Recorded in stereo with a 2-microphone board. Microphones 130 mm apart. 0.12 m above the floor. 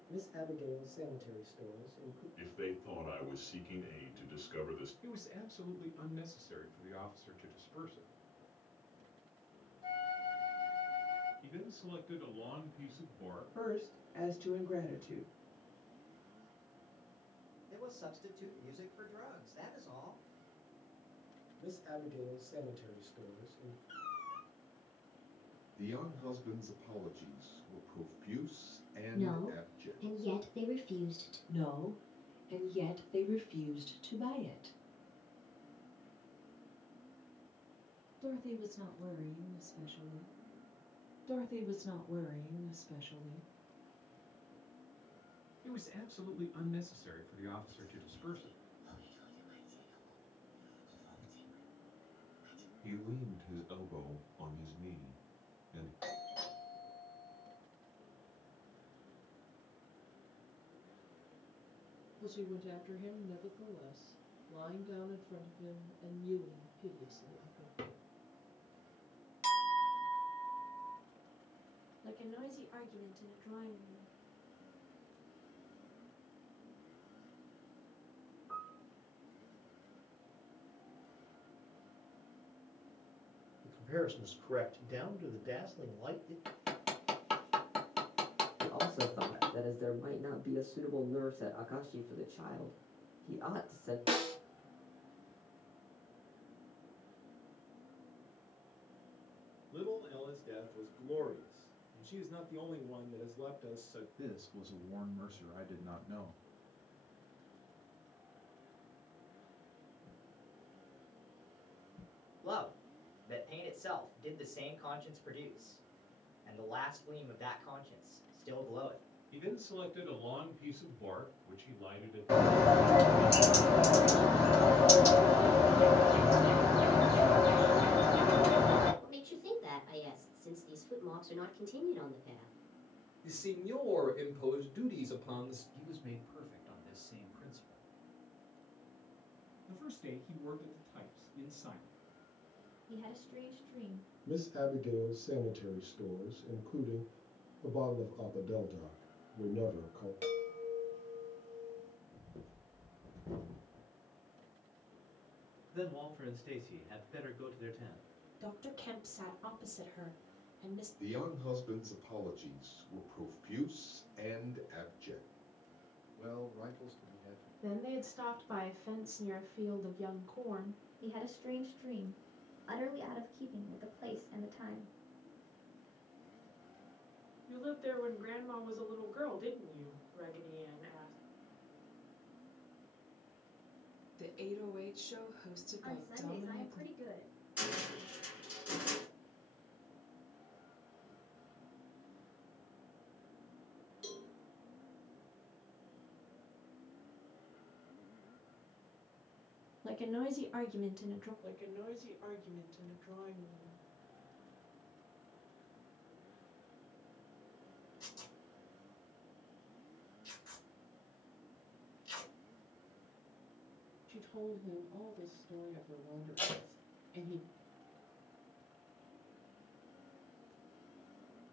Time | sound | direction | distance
0.1 | a man speaking | centre (ahead or behind) | 1.2 m
2.4 | a man speaking | 25° left (ahead or behind) | 1.6 m
5.0 | a man speaking | 25° left (ahead or behind) | 1.5 m
9.8 | a flute | 30° right (ahead or behind) | 0.8 m
11.4 | a man speaking | 10° left (ahead or behind) | 1.1 m
13.6 | a woman speaking | 10° left (ahead or behind) | 1.7 m
17.7 | a man speaking | 30° right (ahead or behind) | 1.2 m
21.6 | a man speaking | 5° right (ahead or behind) | 1.4 m
23.9 | a cat meowing | 70° left (ahead or behind) | 1.2 m
25.8 | a man speaking | 15° right (ahead or behind) | 1.2 m
29.1 | a woman speaking | 35° left (ahead or behind) | 1.9 m
31.5 | a woman speaking | 40° left (ahead or behind) | 1.4 m
38.2 | a woman speaking | 20° right (ahead or behind) | 1.6 m
41.3 | a woman speaking | 20° left (ahead or behind) | 1.4 m
45.6 | a man speaking | 15° left (ahead or behind) | 1.1 m
47.7 | whispering | 15° right (ahead or behind) | 1.1 m
52.8 | a man speaking | 20° right (ahead or behind) | 1.6 m
56.0 | a doorbell | 15° left (ahead or behind) | 1.6 m
62.2 | a woman speaking | 35° left (ahead or behind) | 1.9 m
67.8 | a drawer | 35° right (ahead or behind) | 1.0 m
69.4 | a clink | 20° right (ahead or behind) | 1.4 m
72.0 | a woman speaking | centre (ahead or behind) | 1.6 m
78.5 | a piano | centre (ahead or behind) | 0.6 m
83.6 | a man speaking | 25° right (ahead or behind) | 1.6 m
86.5 | hammering | centre (ahead or behind) | 0.8 m
88.6 | a man speaking | 20° right (ahead or behind) | 1.1 m
94.1 | a snare drum | 45° right (ahead or behind) | 0.5 m
99.7 | a man speaking | 15° left (ahead or behind) | 1.2 m
104.2 | a man speaking | 30° right (ahead or behind) | 1.9 m
110.0 | a whoosh | 20° left (ahead or behind) | 1.7 m
112.4 | a man speaking | 30° left (ahead or behind) | 1.3 m
119.3 | a man speaking | 15° right (ahead or behind) | 1.4 m
122.3 | a bird | 20° right (ahead or behind) | 1.7 m
129.0 | a woman speaking | 25° left (ahead or behind) | 1.5 m
133.2 | a man speaking | 20° left (ahead or behind) | 1.5 m
135.7 | a man speaking | 10° left (ahead or behind) | 1.7 m
139.7 | a man speaking | 10° right (ahead or behind) | 2.0 m
142.9 | a woman speaking | 30° right (ahead or behind) | 1.7 m
144.3 | a man speaking | 40° left (ahead or behind) | 1.6 m
150.2 | a chime | 60° right (ahead or behind) | 0.7 m
152.1 | breathing | 30° right (ahead or behind) | 0.8 m
155.7 | a man speaking | 20° right (ahead or behind) | 1.6 m
158.4 | a woman speaking | 25° right (ahead or behind) | 1.5 m
161.0 | a man speaking | 20° left (ahead or behind) | 1.9 m
166.2 | a man speaking | 30° left (ahead or behind) | 2.0 m
167.6 | a woman speaking | 20° right (ahead or behind) | 1.1 m
171.0 | a woman speaking | 20° right (ahead or behind) | 1.0 m
177.5 | a woman speaking | 5° right (ahead or behind) | 1.5 m
184.2 | a woman speaking | 30° left (ahead or behind) | 1.9 m
185.8 | a woman speaking | 25° right (ahead or behind) | 1.3 m
187.6 | a cupboard door | 10° right (ahead or behind) | 1.2 m
194.0 | a cowbell | 5° right (ahead or behind) | 1.7 m
199.8 | a woman speaking | 5° right (ahead or behind) | 1.2 m
201.4 | a woman speaking | 20° left (ahead or behind) | 1.6 m
208.0 | tearing paper | 30° left (ahead or behind) | 1.5 m
214.1 | a woman speaking | 15° right (ahead or behind) | 1.7 m
216.4 | tape being pulled | 15° left (ahead or behind) | 0.6 m